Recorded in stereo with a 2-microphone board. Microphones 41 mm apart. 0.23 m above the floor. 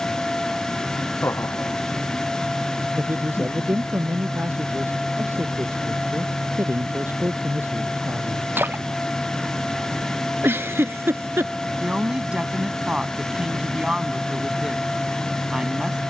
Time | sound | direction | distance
1.2 | laughter | 75° left (ahead or behind) | ?
3.0 | a man speaking | 55° right (ahead or behind) | ?
8.5 | a splash | 55° right (ahead or behind) | ?
10.4 | a giggle | 75° right (ahead or behind) | ?
11.8 | a woman speaking | 20° right (ahead or behind) | ?